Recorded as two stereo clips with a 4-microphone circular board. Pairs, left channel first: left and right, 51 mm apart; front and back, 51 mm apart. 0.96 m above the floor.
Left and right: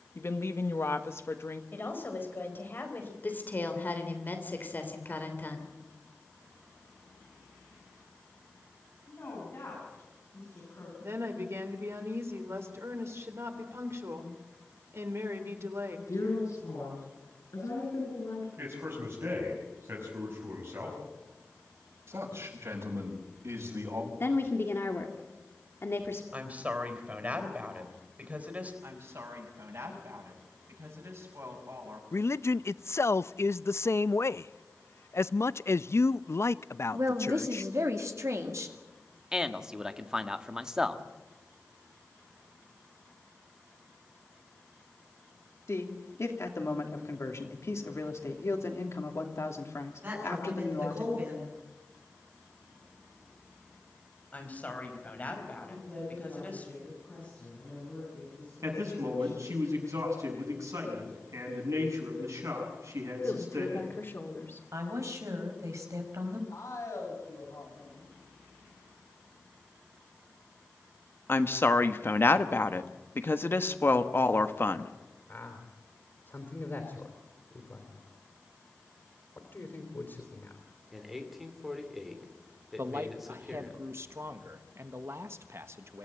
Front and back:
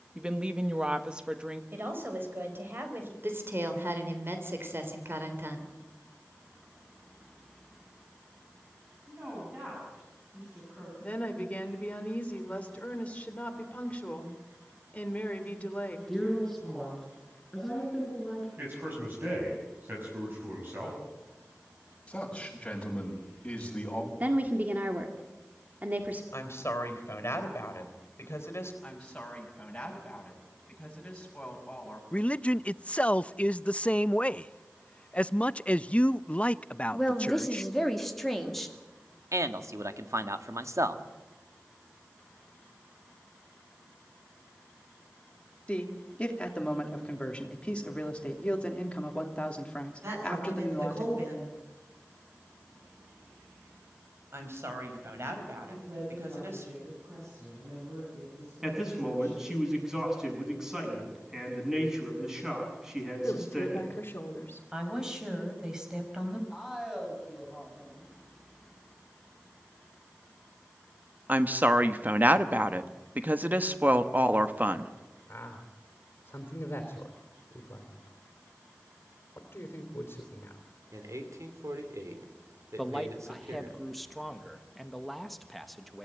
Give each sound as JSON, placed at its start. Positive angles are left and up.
{"t": 0.1, "sound": "a woman speaking", "azimuth_deg": 115, "distance_m": 1.5}
{"t": 1.7, "sound": "a woman speaking", "azimuth_deg": 135, "distance_m": 4.5}
{"t": 3.2, "sound": "a woman speaking", "azimuth_deg": 140, "distance_m": 3.0}
{"t": 9.1, "sound": "a woman speaking", "azimuth_deg": 120, "distance_m": 8.0}
{"t": 11.0, "sound": "a woman speaking", "azimuth_deg": -60, "distance_m": 3.0}
{"t": 16.1, "sound": "a woman speaking", "azimuth_deg": 80, "distance_m": 9.5}
{"t": 18.6, "sound": "a man speaking", "azimuth_deg": -130, "distance_m": 6.0}
{"t": 22.1, "sound": "a man speaking", "azimuth_deg": -70, "distance_m": 7.0}
{"t": 24.2, "sound": "a woman speaking", "azimuth_deg": 125, "distance_m": 1.9}
{"t": 26.3, "sound": "a woman speaking", "azimuth_deg": -30, "distance_m": 3.5}
{"t": 28.8, "sound": "a woman speaking", "azimuth_deg": -70, "distance_m": 6.5}
{"t": 32.1, "sound": "a man speaking", "azimuth_deg": 65, "distance_m": 0.5}
{"t": 36.9, "sound": "a woman speaking", "azimuth_deg": -85, "distance_m": 2.0}
{"t": 39.3, "sound": "a man speaking", "azimuth_deg": -170, "distance_m": 1.4}
{"t": 45.7, "sound": "a man speaking", "azimuth_deg": 70, "distance_m": 3.0}
{"t": 50.0, "sound": "a man speaking", "azimuth_deg": -145, "distance_m": 10.0}
{"t": 54.3, "sound": "a woman speaking", "azimuth_deg": 150, "distance_m": 5.0}
{"t": 55.7, "sound": "a woman speaking", "azimuth_deg": 155, "distance_m": 9.0}
{"t": 58.6, "sound": "a man speaking", "azimuth_deg": -95, "distance_m": 7.0}
{"t": 63.2, "sound": "a woman speaking", "azimuth_deg": 50, "distance_m": 3.0}
{"t": 64.7, "sound": "a woman speaking", "azimuth_deg": -100, "distance_m": 5.0}
{"t": 66.5, "sound": "a man speaking", "azimuth_deg": 105, "distance_m": 8.0}
{"t": 71.3, "sound": "a woman speaking", "azimuth_deg": 130, "distance_m": 1.3}
{"t": 75.3, "sound": "a man speaking", "azimuth_deg": 45, "distance_m": 3.5}
{"t": 80.9, "sound": "a man speaking", "azimuth_deg": -175, "distance_m": 3.5}
{"t": 82.8, "sound": "a man speaking", "azimuth_deg": -85, "distance_m": 1.4}